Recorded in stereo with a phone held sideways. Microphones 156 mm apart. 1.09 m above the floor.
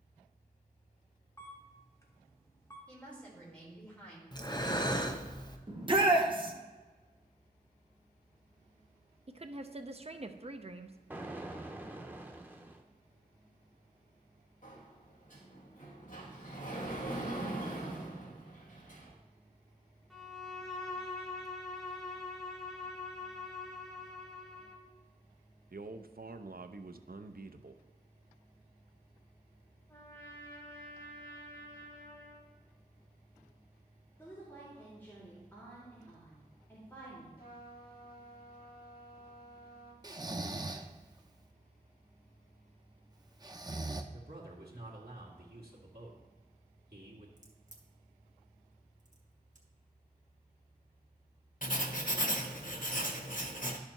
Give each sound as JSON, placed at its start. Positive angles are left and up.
{"t": 1.4, "sound": "a camera shutter", "side_deg": 20, "distance_m": 1.5}
{"t": 2.9, "sound": "a woman speaking", "side_deg": 10, "distance_m": 4.0}
{"t": 4.3, "sound": "breathing", "side_deg": 25, "distance_m": 0.7}
{"t": 5.7, "sound": "a shout", "side_deg": -30, "distance_m": 1.1}
{"t": 9.3, "sound": "a woman speaking", "side_deg": -40, "distance_m": 0.6}
{"t": 11.1, "sound": "an explosion", "side_deg": -10, "distance_m": 0.8}
{"t": 14.6, "sound": "a sliding door", "side_deg": 55, "distance_m": 1.9}
{"t": 20.1, "sound": "a violin", "side_deg": 0, "distance_m": 1.3}
{"t": 25.7, "sound": "a man speaking", "side_deg": -75, "distance_m": 0.6}
{"t": 29.9, "sound": "a trumpet", "side_deg": 15, "distance_m": 3.0}
{"t": 34.2, "sound": "a woman speaking", "side_deg": 15, "distance_m": 2.5}
{"t": 37.4, "sound": "a trumpet", "side_deg": 70, "distance_m": 2.0}
{"t": 40.0, "sound": "snoring", "side_deg": -25, "distance_m": 0.6}
{"t": 44.1, "sound": "a man speaking", "side_deg": -80, "distance_m": 2.0}
{"t": 47.4, "sound": "a crack", "side_deg": -55, "distance_m": 1.5}
{"t": 51.6, "sound": "writing", "side_deg": 60, "distance_m": 1.0}